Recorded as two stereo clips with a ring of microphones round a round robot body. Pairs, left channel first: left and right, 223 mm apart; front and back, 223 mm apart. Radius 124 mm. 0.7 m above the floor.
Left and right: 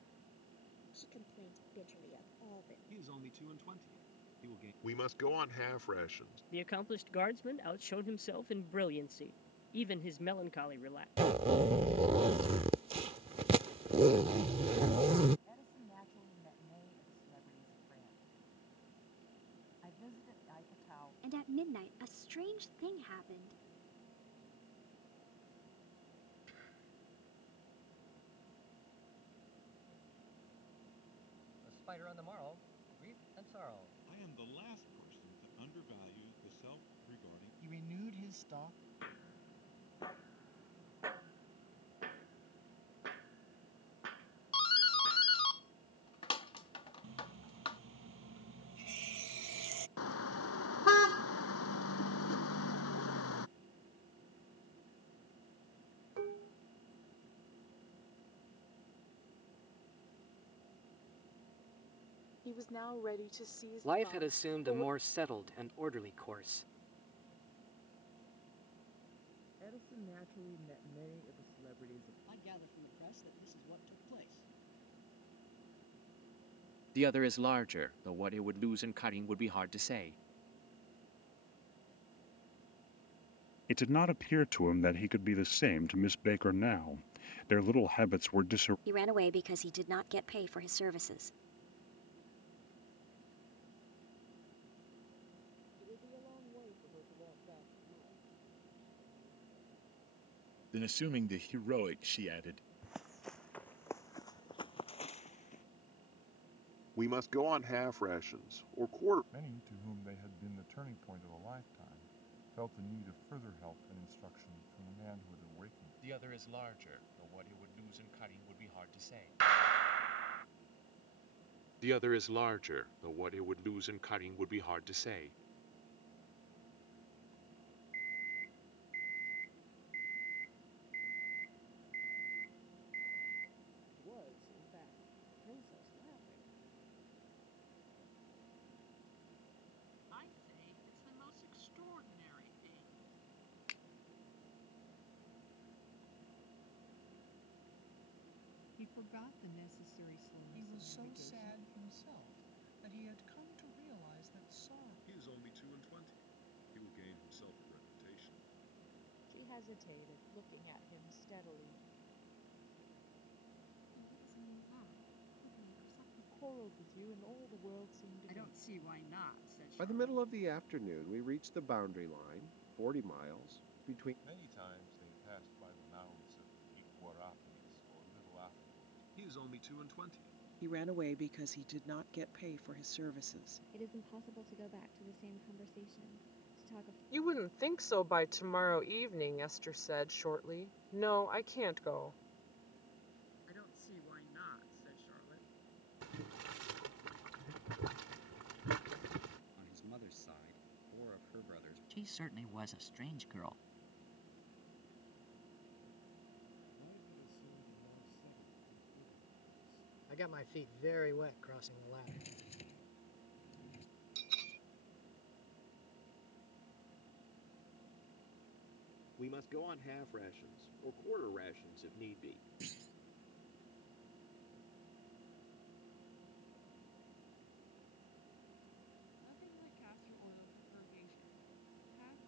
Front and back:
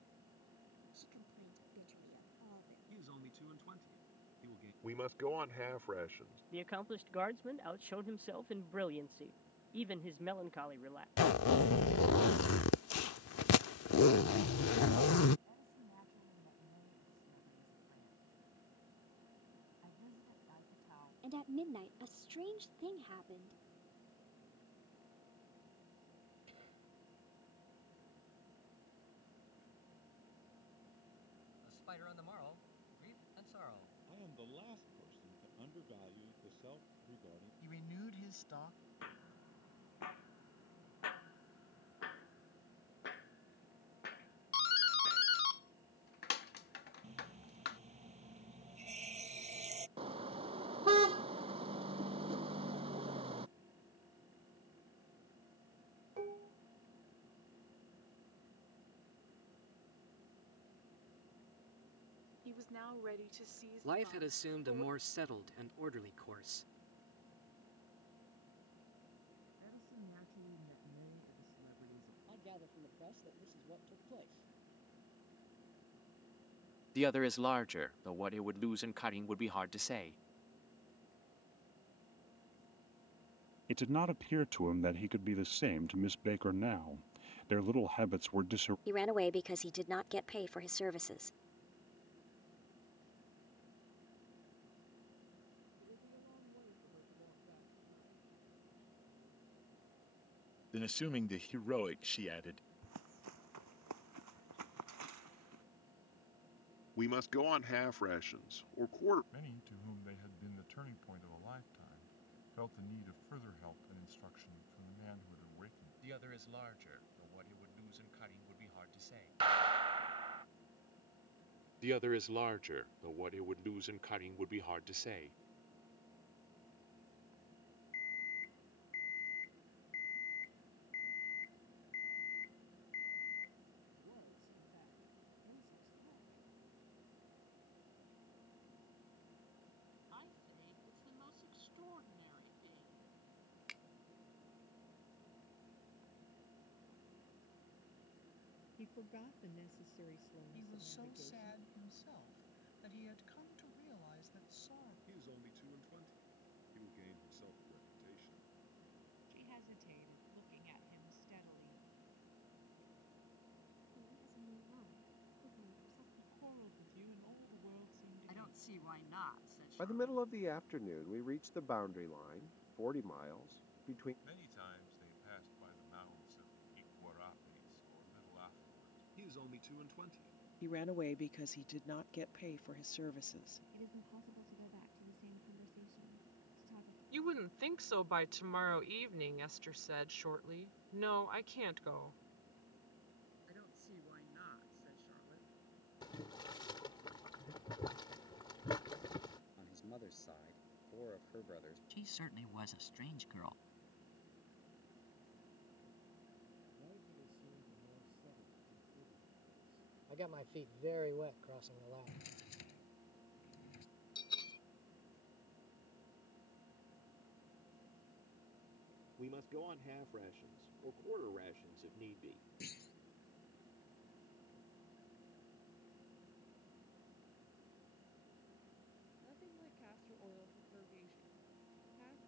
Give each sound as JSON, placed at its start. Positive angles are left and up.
{"t": 0.9, "sound": "a woman speaking", "azimuth_deg": 155}
{"t": 2.9, "sound": "a man speaking", "azimuth_deg": -145}
{"t": 4.8, "sound": "a man speaking", "azimuth_deg": 100}
{"t": 6.5, "sound": "a man speaking", "azimuth_deg": 100}
{"t": 11.2, "sound": "a zipper", "azimuth_deg": -20}
{"t": 15.5, "sound": "a woman speaking", "azimuth_deg": 175}
{"t": 21.2, "sound": "a woman speaking", "azimuth_deg": -115}
{"t": 26.5, "sound": "whispering", "azimuth_deg": -115}
{"t": 31.6, "sound": "a man speaking", "azimuth_deg": -5}
{"t": 34.1, "sound": "a man speaking", "azimuth_deg": 110}
{"t": 37.6, "sound": "a man speaking", "azimuth_deg": -25}
{"t": 39.0, "sound": "footsteps", "azimuth_deg": 45}
{"t": 44.5, "sound": "a doorbell", "azimuth_deg": 30}
{"t": 47.0, "sound": "a running tap", "azimuth_deg": -120}
{"t": 50.0, "sound": "a car horn", "azimuth_deg": 110}
{"t": 56.2, "sound": "dishes clattering", "azimuth_deg": -125}
{"t": 62.5, "sound": "a woman speaking", "azimuth_deg": 160}
{"t": 63.8, "sound": "a man speaking", "azimuth_deg": -170}
{"t": 69.6, "sound": "a woman speaking", "azimuth_deg": -170}
{"t": 72.3, "sound": "a man speaking", "azimuth_deg": 110}
{"t": 77.0, "sound": "a man speaking", "azimuth_deg": -90}
{"t": 83.7, "sound": "a man speaking", "azimuth_deg": 125}
{"t": 88.9, "sound": "a woman speaking", "azimuth_deg": -85}
{"t": 95.8, "sound": "a woman speaking", "azimuth_deg": -160}
{"t": 100.7, "sound": "a man speaking", "azimuth_deg": -85}
{"t": 102.8, "sound": "running footsteps", "azimuth_deg": -175}
{"t": 107.0, "sound": "a man speaking", "azimuth_deg": -15}
{"t": 109.3, "sound": "a man speaking", "azimuth_deg": -10}
{"t": 116.0, "sound": "a man speaking", "azimuth_deg": -140}
{"t": 119.4, "sound": "a gunshot", "azimuth_deg": -115}
{"t": 121.8, "sound": "a man speaking", "azimuth_deg": -130}
{"t": 127.9, "sound": "an alarm clock", "azimuth_deg": -30}
{"t": 133.9, "sound": "a woman speaking", "azimuth_deg": -175}
{"t": 140.1, "sound": "a woman speaking", "azimuth_deg": -110}
{"t": 143.7, "sound": "a finger snap", "azimuth_deg": 90}
{"t": 148.8, "sound": "a woman speaking", "azimuth_deg": 60}
{"t": 150.5, "sound": "a woman speaking", "azimuth_deg": -40}
{"t": 155.1, "sound": "a man speaking", "azimuth_deg": 125}
{"t": 159.3, "sound": "a woman speaking", "azimuth_deg": 165}
{"t": 163.9, "sound": "a woman speaking", "azimuth_deg": 105}
{"t": 166.2, "sound": "a woman speaking", "azimuth_deg": 165}
{"t": 168.3, "sound": "a woman speaking", "azimuth_deg": 35}
{"t": 169.8, "sound": "a man speaking", "azimuth_deg": -75}
{"t": 174.2, "sound": "a man speaking", "azimuth_deg": -15}
{"t": 179.2, "sound": "a man speaking", "azimuth_deg": -130}
{"t": 180.6, "sound": "a woman speaking", "azimuth_deg": -50}
{"t": 183.7, "sound": "a woman speaking", "azimuth_deg": 180}
{"t": 187.1, "sound": "a woman speaking", "azimuth_deg": 165}
{"t": 193.5, "sound": "a woman speaking", "azimuth_deg": 125}
{"t": 196.0, "sound": "boiling", "azimuth_deg": -70}
{"t": 199.6, "sound": "a man speaking", "azimuth_deg": -75}
{"t": 201.9, "sound": "a man speaking", "azimuth_deg": 0}
{"t": 206.8, "sound": "a man speaking", "azimuth_deg": 110}
{"t": 210.1, "sound": "a man speaking", "azimuth_deg": 110}
{"t": 212.1, "sound": "a drawer", "azimuth_deg": 25}
{"t": 214.2, "sound": "a bell", "azimuth_deg": -70}
{"t": 219.2, "sound": "a man speaking", "azimuth_deg": 125}
{"t": 222.6, "sound": "a clunk", "azimuth_deg": -45}
{"t": 229.2, "sound": "a woman speaking", "azimuth_deg": 90}